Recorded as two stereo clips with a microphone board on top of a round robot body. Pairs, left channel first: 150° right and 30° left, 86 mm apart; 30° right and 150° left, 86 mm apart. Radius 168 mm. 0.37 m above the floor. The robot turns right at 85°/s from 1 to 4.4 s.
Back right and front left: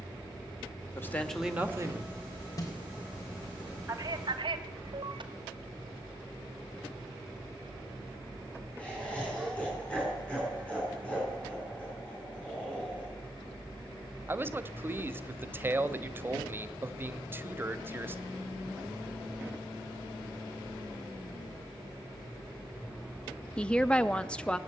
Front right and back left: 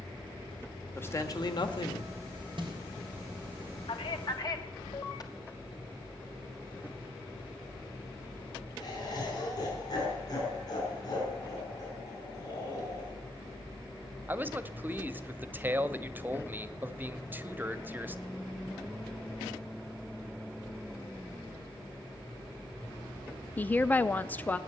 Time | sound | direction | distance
0.9 | a man speaking | 95° right | 1.8 m
2.6 | a snare drum | 160° left | 3.5 m
3.9 | a man speaking | 35° right | 2.5 m
8.8 | laughter | 75° right | 5 m
14.3 | a man speaking | 85° left | 1.3 m
23.6 | a woman speaking | 85° right | 0.8 m